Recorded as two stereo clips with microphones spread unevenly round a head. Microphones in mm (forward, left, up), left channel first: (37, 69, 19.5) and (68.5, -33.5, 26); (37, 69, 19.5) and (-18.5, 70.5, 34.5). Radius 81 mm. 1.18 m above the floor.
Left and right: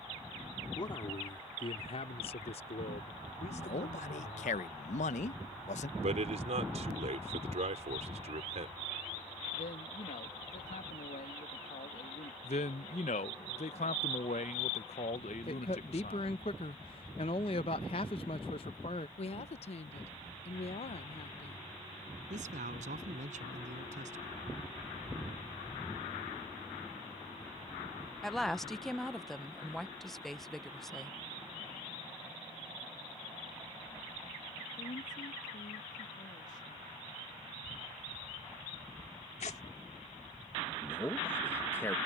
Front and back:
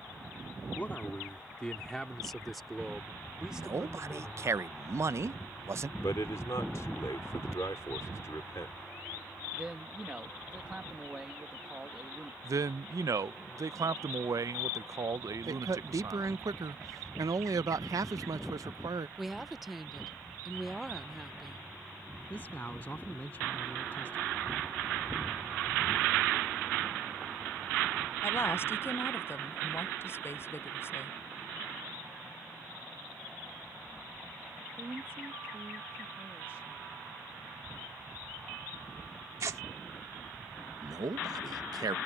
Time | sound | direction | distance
0.8 | a man speaking | 60° left | ?
3.5 | a man speaking | 140° left | ?
6.0 | a man speaking | 60° right | ?
9.5 | a man speaking | 105° left | ?
12.4 | a man speaking | 150° left | ?
15.5 | a man speaking | 160° left | ?
19.2 | a woman speaking | 85° left | ?
22.3 | a man speaking | 80° right | ?
28.2 | a woman speaking | 20° left | ?
34.8 | a woman speaking | 125° left | ?
39.4 | tearing paper | 155° left | ?
40.8 | a man speaking | straight behind | ?